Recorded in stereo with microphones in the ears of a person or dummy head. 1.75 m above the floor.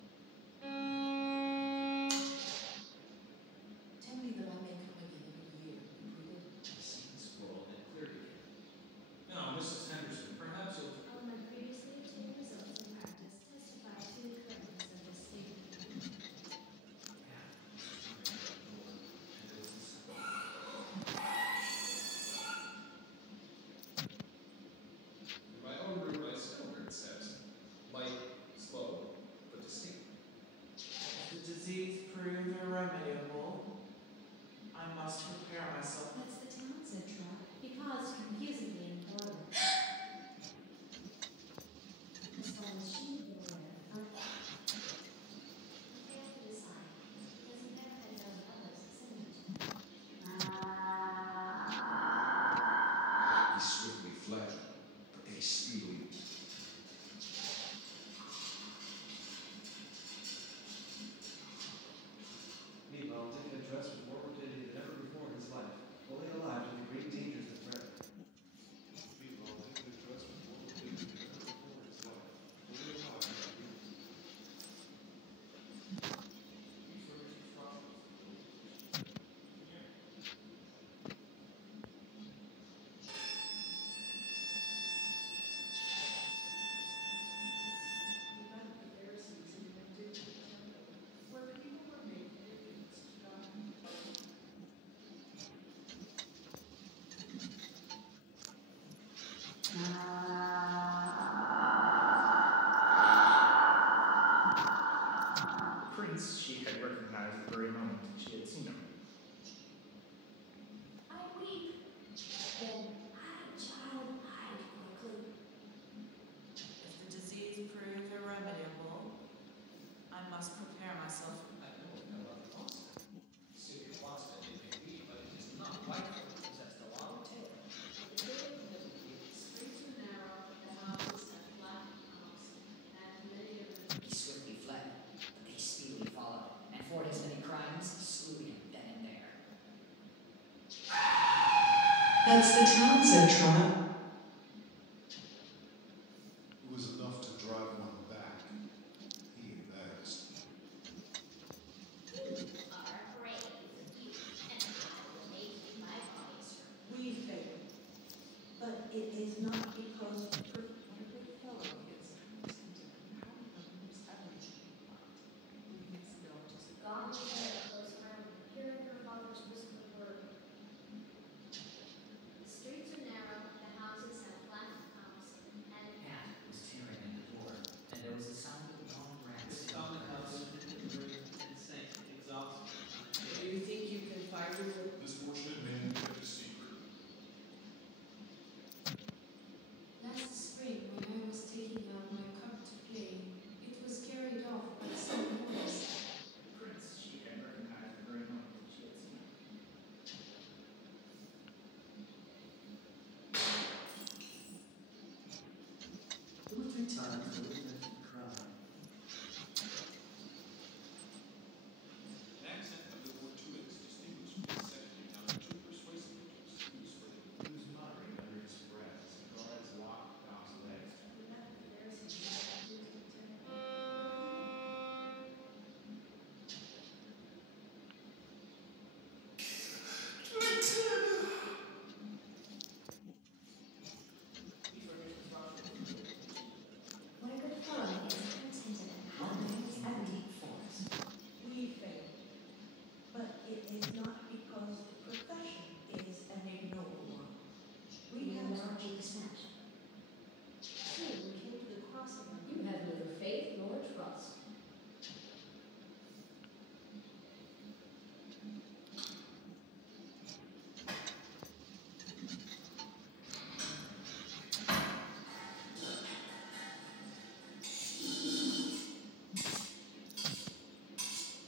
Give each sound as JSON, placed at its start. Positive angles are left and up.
{"t": 0.6, "sound": "a violin", "side_deg": -10, "distance_m": 1.0}
{"t": 2.1, "sound": "a finger snap", "side_deg": -80, "distance_m": 0.8}
{"t": 4.0, "sound": "a woman speaking", "side_deg": -65, "distance_m": 1.7}
{"t": 6.7, "sound": "a man speaking", "side_deg": 85, "distance_m": 0.7}
{"t": 9.3, "sound": "a man speaking", "side_deg": -20, "distance_m": 1.7}
{"t": 11.1, "sound": "a woman speaking", "side_deg": 60, "distance_m": 0.8}
{"t": 17.2, "sound": "a man speaking", "side_deg": -70, "distance_m": 1.6}
{"t": 20.1, "sound": "a squeak", "side_deg": -40, "distance_m": 1.7}
{"t": 21.6, "sound": "a bell", "side_deg": -55, "distance_m": 1.1}
{"t": 25.5, "sound": "a man speaking", "side_deg": 15, "distance_m": 1.0}
{"t": 31.1, "sound": "a woman speaking", "side_deg": 5, "distance_m": 1.3}
{"t": 36.1, "sound": "a woman speaking", "side_deg": 70, "distance_m": 0.9}
{"t": 37.6, "sound": "a woman speaking", "side_deg": 0, "distance_m": 0.7}
{"t": 39.5, "sound": "a gasp", "side_deg": -35, "distance_m": 1.8}
{"t": 42.4, "sound": "a woman speaking", "side_deg": 80, "distance_m": 1.1}
{"t": 44.1, "sound": "whispering", "side_deg": -35, "distance_m": 0.6}
{"t": 45.9, "sound": "a woman speaking", "side_deg": 25, "distance_m": 0.8}
{"t": 50.2, "sound": "frying", "side_deg": -75, "distance_m": 1.4}
{"t": 53.5, "sound": "a man speaking", "side_deg": 55, "distance_m": 1.0}
{"t": 56.1, "sound": "dripping", "side_deg": -45, "distance_m": 1.2}
{"t": 62.9, "sound": "a man speaking", "side_deg": -5, "distance_m": 1.1}
{"t": 69.2, "sound": "a man speaking", "side_deg": 40, "distance_m": 0.7}
{"t": 76.9, "sound": "a man speaking", "side_deg": 70, "distance_m": 1.1}
{"t": 83.1, "sound": "a violin", "side_deg": -65, "distance_m": 1.2}
{"t": 88.3, "sound": "a woman speaking", "side_deg": -15, "distance_m": 1.1}
{"t": 93.8, "sound": "a snare drum", "side_deg": 40, "distance_m": 0.8}
{"t": 99.7, "sound": "frying", "side_deg": -40, "distance_m": 0.5}
{"t": 105.8, "sound": "a man speaking", "side_deg": 15, "distance_m": 0.6}
{"t": 111.1, "sound": "a woman speaking", "side_deg": -20, "distance_m": 0.7}
{"t": 116.8, "sound": "a woman speaking", "side_deg": -75, "distance_m": 0.6}
{"t": 121.6, "sound": "a man speaking", "side_deg": -70, "distance_m": 1.7}
{"t": 125.8, "sound": "a man speaking", "side_deg": 30, "distance_m": 0.6}
{"t": 129.3, "sound": "a woman speaking", "side_deg": 65, "distance_m": 0.9}
{"t": 134.0, "sound": "a man speaking", "side_deg": -40, "distance_m": 1.0}
{"t": 140.9, "sound": "a scream", "side_deg": -85, "distance_m": 1.6}
{"t": 142.2, "sound": "a woman speaking", "side_deg": 0, "distance_m": 1.1}
{"t": 146.6, "sound": "a man speaking", "side_deg": -35, "distance_m": 0.8}
{"t": 152.1, "sound": "a woman speaking", "side_deg": -50, "distance_m": 1.6}
{"t": 156.8, "sound": "a woman speaking", "side_deg": -60, "distance_m": 1.6}
{"t": 160.8, "sound": "a woman speaking", "side_deg": -5, "distance_m": 0.7}
{"t": 166.8, "sound": "a woman speaking", "side_deg": -25, "distance_m": 1.2}
{"t": 172.4, "sound": "a woman speaking", "side_deg": -5, "distance_m": 0.7}
{"t": 176.0, "sound": "a man speaking", "side_deg": -85, "distance_m": 1.4}
{"t": 179.4, "sound": "a man speaking", "side_deg": -30, "distance_m": 1.1}
{"t": 183.3, "sound": "a woman speaking", "side_deg": -40, "distance_m": 1.0}
{"t": 184.9, "sound": "a man speaking", "side_deg": -60, "distance_m": 1.5}
{"t": 190.0, "sound": "a woman speaking", "side_deg": -65, "distance_m": 1.9}
{"t": 194.8, "sound": "sawing", "side_deg": -30, "distance_m": 1.8}
{"t": 196.4, "sound": "a man speaking", "side_deg": 10, "distance_m": 1.5}
{"t": 203.3, "sound": "a gunshot", "side_deg": 10, "distance_m": 0.5}
{"t": 206.5, "sound": "a man speaking", "side_deg": -55, "distance_m": 2.0}
{"t": 212.3, "sound": "a man speaking", "side_deg": 0, "distance_m": 0.9}
{"t": 217.4, "sound": "a man speaking", "side_deg": -65, "distance_m": 0.7}
{"t": 221.1, "sound": "a woman speaking", "side_deg": -70, "distance_m": 1.6}
{"t": 223.4, "sound": "a violin", "side_deg": -15, "distance_m": 1.5}
{"t": 229.4, "sound": "a sneeze", "side_deg": -55, "distance_m": 0.8}
{"t": 234.7, "sound": "a man speaking", "side_deg": -40, "distance_m": 0.7}
{"t": 237.2, "sound": "a woman speaking", "side_deg": 15, "distance_m": 1.0}
{"t": 239.2, "sound": "a man speaking", "side_deg": -30, "distance_m": 0.8}
{"t": 241.4, "sound": "a woman speaking", "side_deg": 15, "distance_m": 1.0}
{"t": 248.2, "sound": "a woman speaking", "side_deg": -30, "distance_m": 0.7}
{"t": 250.8, "sound": "a woman speaking", "side_deg": -35, "distance_m": 1.2}
{"t": 252.4, "sound": "a woman speaking", "side_deg": 80, "distance_m": 1.2}
{"t": 259.0, "sound": "a drawer", "side_deg": -15, "distance_m": 1.9}
{"t": 265.3, "sound": "dishes clattering", "side_deg": -35, "distance_m": 1.8}
{"t": 267.6, "sound": "cutlery clinking", "side_deg": -40, "distance_m": 2.0}